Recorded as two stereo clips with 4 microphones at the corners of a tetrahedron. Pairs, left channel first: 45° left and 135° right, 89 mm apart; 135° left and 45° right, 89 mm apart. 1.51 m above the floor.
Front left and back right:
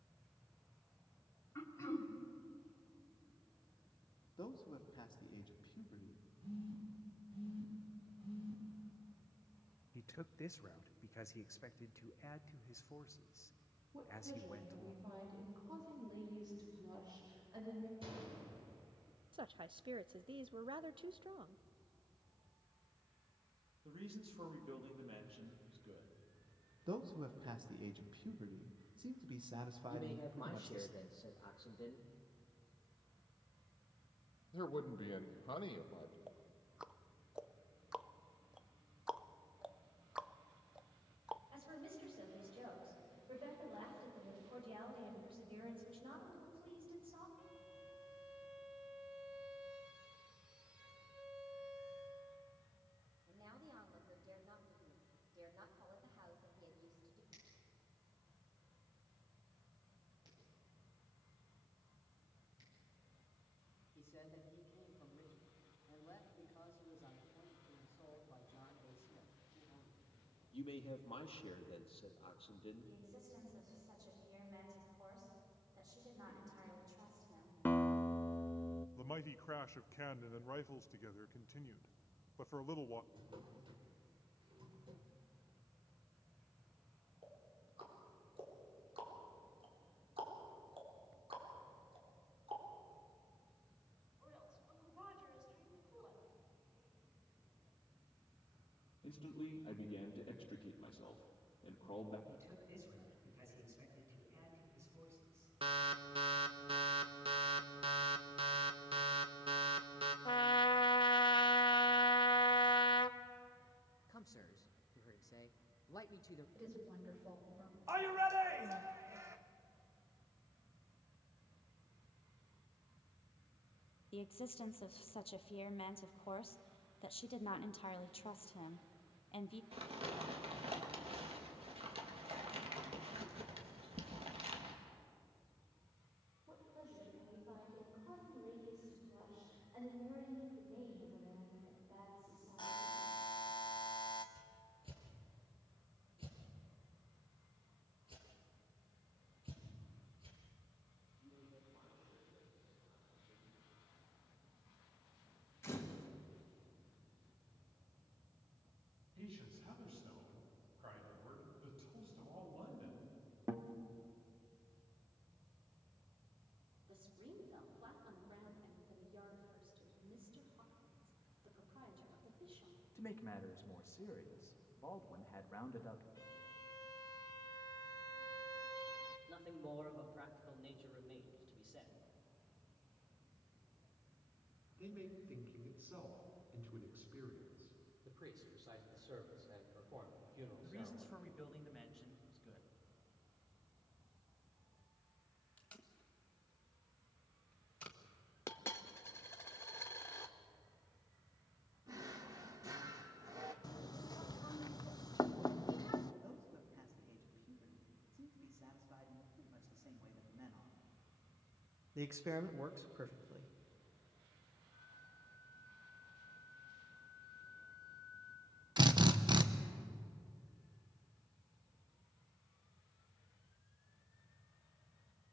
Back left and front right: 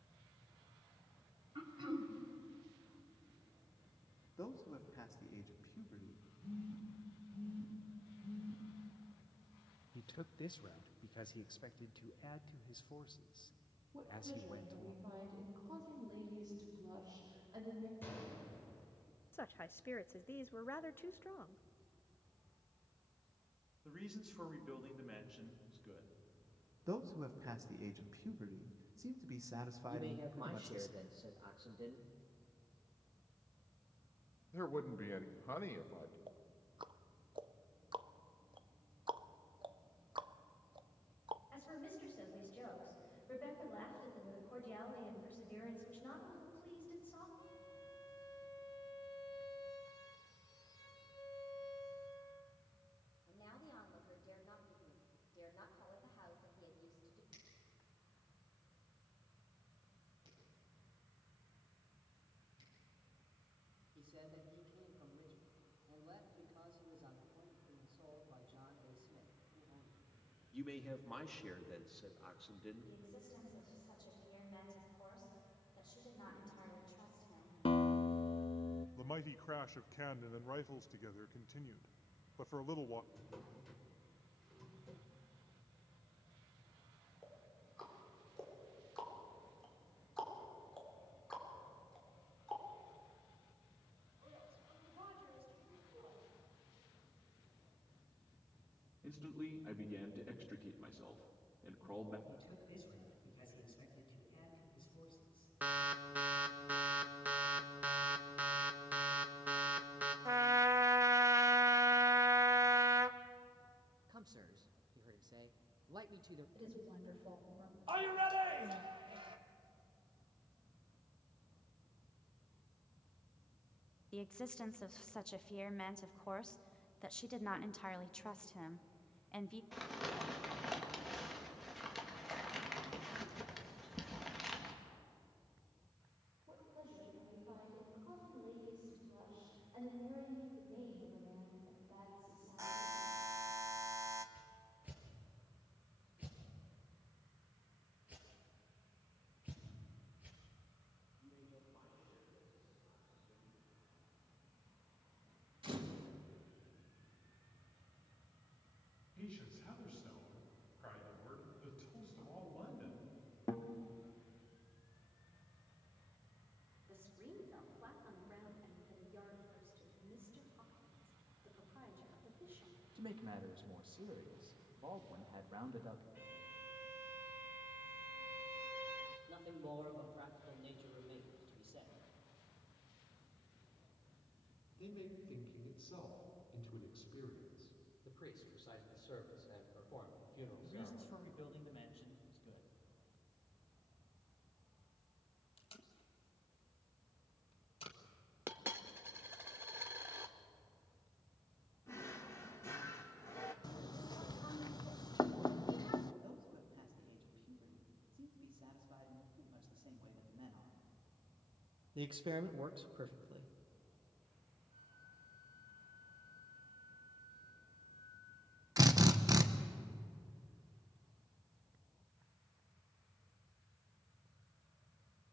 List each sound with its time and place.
1.6 s throat clearing: 15° right, 3.5 m
4.4 s a man speaking: 80° left, 1.9 m
6.4 s a phone buzzing: 150° right, 5.5 m
9.9 s a man speaking: 100° left, 0.8 m
13.9 s a woman speaking: 90° right, 4 m
18.0 s a gunshot: 155° right, 5 m
19.3 s a woman speaking: 160° right, 0.6 m
23.9 s a man speaking: 130° right, 3 m
26.9 s a man speaking: 100° right, 1.3 m
29.9 s a man speaking: straight ahead, 1.6 m
34.5 s a man speaking: 70° left, 1.4 m
36.3 s ticking: 55° right, 0.6 m
41.5 s a woman speaking: 155° right, 7.5 m
47.4 s a violin: 150° left, 1.5 m
53.3 s a woman speaking: straight behind, 3.5 m
57.3 s a finger snap: 90° right, 9.5 m
64.0 s a man speaking: 20° right, 3.5 m
70.5 s a man speaking: 50° left, 2 m
72.8 s a woman speaking: 175° left, 6 m
77.7 s a guitar: 115° left, 0.7 m
79.0 s a man speaking: 90° left, 0.5 m
83.1 s a drawer: 135° right, 2 m
87.2 s ticking: 145° right, 4 m
94.2 s a woman speaking: 55° right, 6 m
99.0 s a man speaking: 25° left, 3 m
102.3 s a man speaking: 165° left, 8 m
105.6 s an alarm: 120° right, 1.6 m
110.2 s a trumpet: 10° left, 0.6 m
114.1 s a man speaking: 5° right, 0.9 m
116.5 s a woman speaking: 75° right, 7.5 m
117.9 s a shout: 75° right, 1.8 m
124.1 s a woman speaking: 55° left, 0.9 m
129.7 s crumpling: 135° right, 2.5 m
136.5 s a woman speaking: 85° right, 7.5 m
142.6 s a buzzer: 15° left, 1.2 m
144.3 s a whoosh: 120° right, 5.5 m
151.2 s a man speaking: 160° right, 7.5 m
155.6 s a camera shutter: 15° right, 2.5 m
159.2 s a man speaking: 145° right, 8.5 m
163.5 s a guitar: straight behind, 1.4 m
166.9 s a woman speaking: 110° right, 4.5 m
172.9 s a man speaking: 15° right, 2 m
176.2 s a violin: 15° left, 1.8 m
179.3 s a man speaking: 55° right, 4.5 m
184.8 s a man speaking: 160° left, 5 m
188.0 s a man speaking: straight behind, 4 m
190.6 s a man speaking: 130° left, 3 m
195.6 s tape being pulled: 120° left, 1.8 m
198.5 s a dropped coin: 5° left, 1.3 m
201.9 s a drawer: 170° right, 1.6 m
203.6 s knocking: 90° left, 0.6 m
206.2 s a man speaking: 75° right, 3 m
211.9 s a man speaking: 75° right, 1.3 m
214.7 s a flute: 75° right, 7 m
218.8 s a drill: 95° right, 1.1 m